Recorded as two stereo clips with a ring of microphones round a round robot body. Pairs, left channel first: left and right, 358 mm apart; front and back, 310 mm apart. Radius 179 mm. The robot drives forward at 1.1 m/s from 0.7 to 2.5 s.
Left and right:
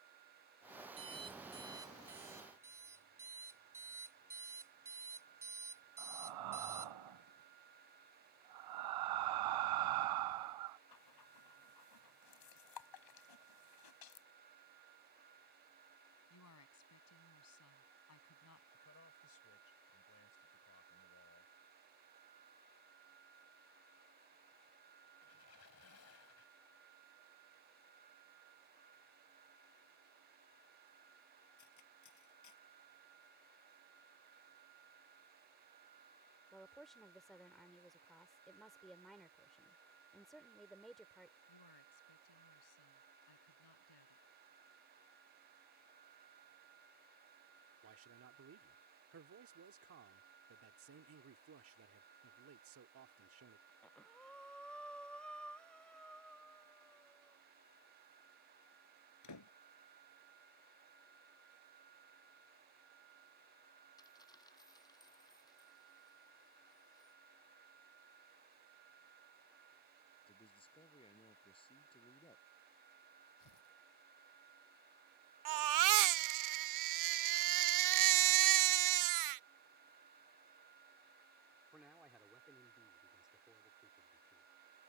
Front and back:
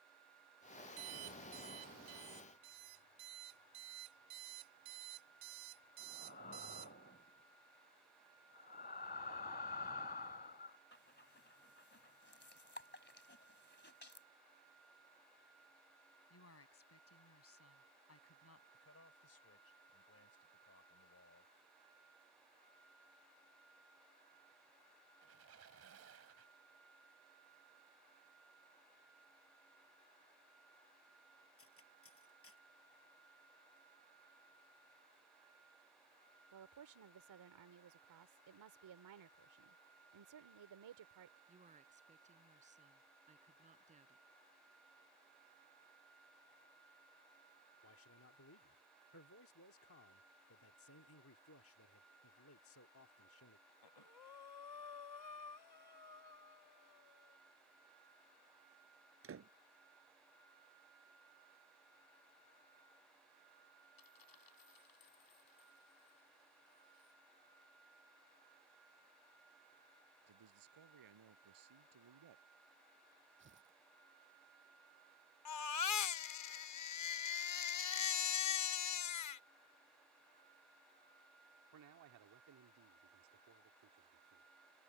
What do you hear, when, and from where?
1.0 s an alarm clock: 165° right; by 7.0 s 170° right
6.0 s breathing: 65° right
10.9 s breathing: 55° left
16.3 s a woman speaking: 40° left
18.7 s a man speaking: 40° left
25.2 s a squeak: 140° left
31.6 s cutlery clinking: 45° left
36.5 s a woman speaking: straight behind
41.5 s a woman speaking: 115° left
47.8 s a man speaking: 45° right
53.7 s breathing: 5° left
59.2 s a door slam: 135° left
64.0 s a dropped coin: 10° left
70.3 s a man speaking: 165° left
73.4 s tearing paper: 130° left
75.5 s a baby crying: 50° right
81.7 s a man speaking: 175° right